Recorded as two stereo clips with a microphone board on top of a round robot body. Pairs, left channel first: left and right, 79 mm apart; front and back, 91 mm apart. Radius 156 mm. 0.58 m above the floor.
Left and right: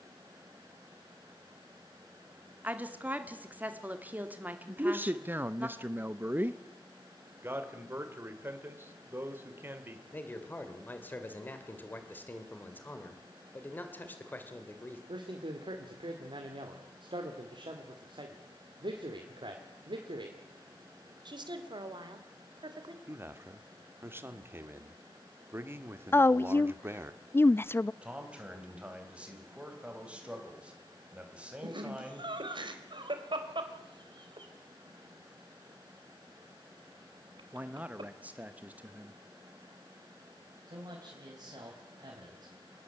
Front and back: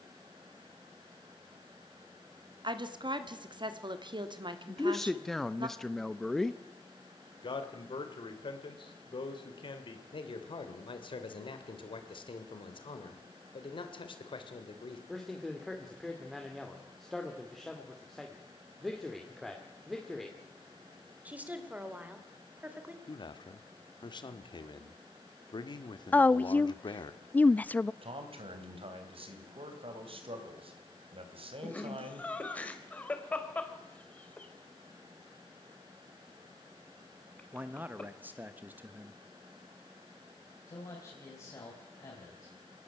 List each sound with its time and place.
2.6 s a woman speaking: 155° right, 2.0 m
4.7 s a man speaking: 85° right, 1.0 m
7.4 s a man speaking: 30° right, 3 m
10.1 s a man speaking: 25° left, 2.5 m
15.1 s a man speaking: 90° right, 2.5 m
21.2 s a woman speaking: 105° right, 3 m
23.1 s a man speaking: 30° right, 1.9 m
26.1 s a woman speaking: 60° left, 0.6 m
28.0 s a man speaking: 165° right, 3.5 m
31.6 s laughter: 75° right, 3.5 m
37.5 s a man speaking: 135° right, 1.3 m
40.7 s a man speaking: 50° right, 4 m